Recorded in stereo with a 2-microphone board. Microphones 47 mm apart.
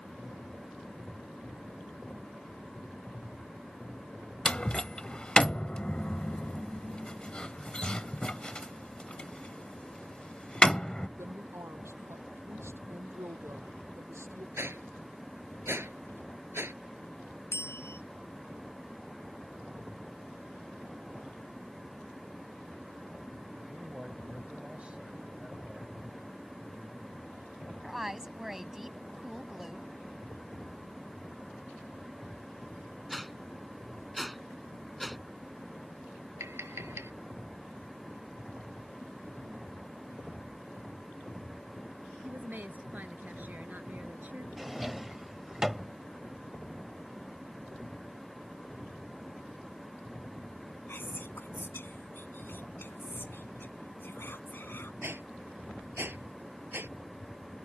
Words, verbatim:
Eyes were a deep, cool blue. He was amazed to find the cashier not merely cheerful. A secret stew and sweet throughout the house.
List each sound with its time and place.
4.5 s a door slam: 20° left (ahead or behind)
11.2 s a woman speaking: 75° right (ahead or behind)
14.6 s a whoosh: 60° right (ahead or behind)
17.5 s a bell: 70° left (ahead or behind)
23.6 s a man speaking: 25° right (ahead or behind)
27.8 s a woman speaking: 10° right (ahead or behind)
33.1 s a whoosh: 5° left (ahead or behind)
36.4 s tapping: 75° right (ahead or behind)
42.2 s a woman speaking: 35° right (ahead or behind)
44.6 s a drawer: 10° right (ahead or behind)
50.9 s whispering: 55° left (ahead or behind)
55.0 s a whoosh: 50° right (ahead or behind)